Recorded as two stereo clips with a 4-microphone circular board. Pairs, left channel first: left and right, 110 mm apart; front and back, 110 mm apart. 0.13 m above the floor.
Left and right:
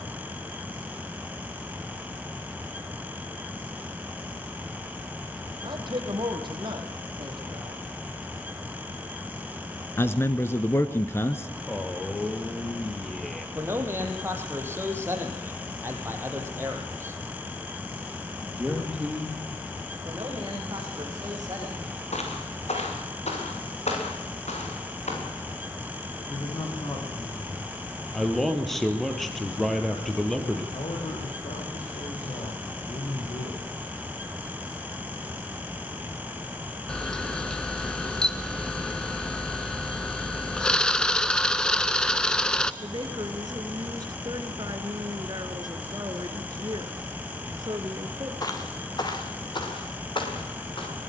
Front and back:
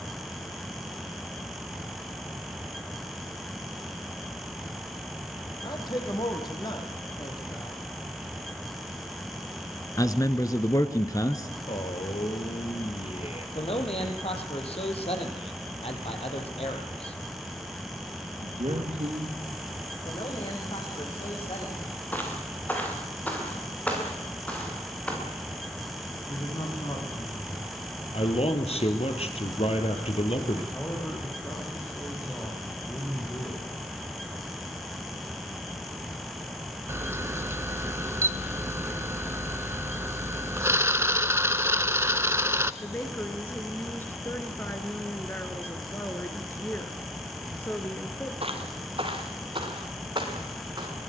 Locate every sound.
5.6 s a man speaking: 45° right, 4 m
10.0 s a man speaking: 35° left, 1.3 m
11.7 s a man speaking: straight ahead, 2.5 m
13.6 s a man speaking: 20° right, 4 m
18.4 s a man speaking: 170° right, 4.5 m
20.1 s a man speaking: 30° right, 7 m
22.1 s footsteps: 75° left, 5.5 m; by 25.2 s 80° left, 7.5 m
26.3 s a man speaking: 40° left, 7.5 m
28.1 s a man speaking: straight ahead, 2.5 m
30.7 s a man speaking: 70° left, 5 m
36.9 s a camera shutter: 160° left, 0.6 m
42.8 s a woman speaking: 65° right, 2 m
48.4 s footsteps: 145° left, 3.5 m; by 50.9 s 130° left, 6.5 m